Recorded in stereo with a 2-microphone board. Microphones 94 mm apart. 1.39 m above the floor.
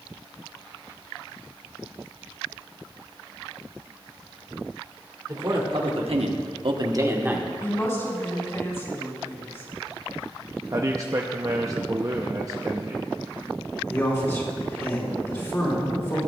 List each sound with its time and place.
5.3 s a man speaking: 45° right (ahead or behind), 1.7 m; by 7.5 s 15° right (ahead or behind), 1.5 m
7.6 s a woman speaking: 30° left (ahead or behind), 4 m
10.7 s a man speaking: 35° right (ahead or behind), 0.5 m
13.9 s a man speaking: 25° left (ahead or behind), 3.5 m